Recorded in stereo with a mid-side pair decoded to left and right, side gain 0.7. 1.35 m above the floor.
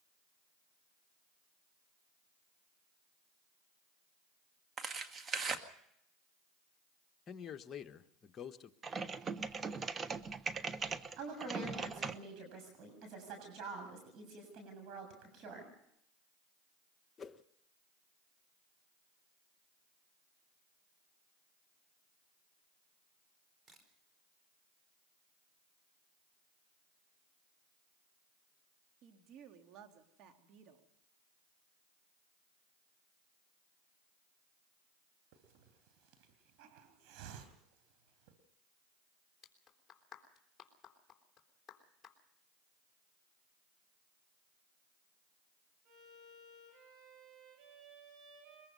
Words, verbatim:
Ten years later, the ghost of... A look around answered the Major briskly, as if such a job was the easiest thing in the world to procure. He dearly loves a fat beetle.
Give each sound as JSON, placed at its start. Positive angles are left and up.
{"t": 4.8, "sound": "tearing paper", "azimuth_deg": -30, "distance_m": 1.8}
{"t": 7.3, "sound": "a man speaking", "azimuth_deg": 30, "distance_m": 1.4}
{"t": 8.8, "sound": "typing on a keyboard", "azimuth_deg": -25, "distance_m": 1.1}
{"t": 11.2, "sound": "a woman speaking", "azimuth_deg": -55, "distance_m": 7.0}
{"t": 17.2, "sound": "a whoosh", "azimuth_deg": 25, "distance_m": 0.9}
{"t": 23.7, "sound": "a camera shutter", "azimuth_deg": -30, "distance_m": 4.5}
{"t": 29.0, "sound": "a woman speaking", "azimuth_deg": -55, "distance_m": 3.5}
{"t": 35.3, "sound": "a hiss", "azimuth_deg": -70, "distance_m": 3.0}
{"t": 39.4, "sound": "a clap", "azimuth_deg": 25, "distance_m": 3.5}
{"t": 45.9, "sound": "a violin", "azimuth_deg": -60, "distance_m": 8.5}